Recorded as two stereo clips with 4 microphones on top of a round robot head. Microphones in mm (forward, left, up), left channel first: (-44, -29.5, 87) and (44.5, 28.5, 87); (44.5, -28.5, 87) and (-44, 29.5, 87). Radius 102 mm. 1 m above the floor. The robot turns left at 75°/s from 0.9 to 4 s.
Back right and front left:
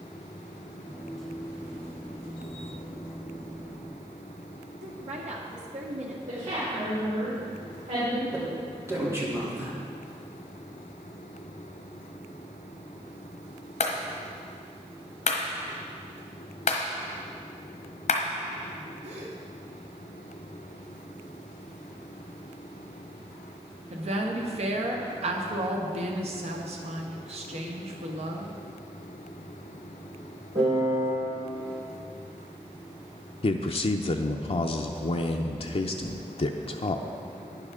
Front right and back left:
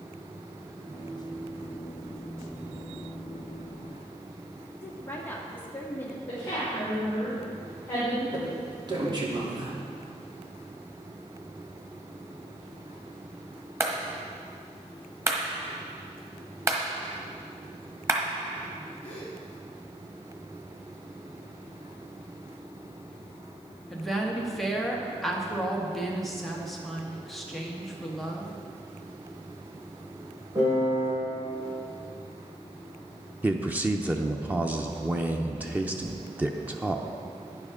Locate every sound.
4.8 s a woman speaking: 40° left, 1.9 m
6.3 s a woman speaking: 35° left, 4.5 m
8.3 s a man speaking: 100° left, 3 m
13.8 s a clap: 145° right, 1.2 m
19.0 s a gasp: 40° left, 2.5 m
23.9 s a woman speaking: 55° left, 1.6 m
30.6 s a piano: 80° left, 4 m
33.4 s a man speaking: 140° right, 0.6 m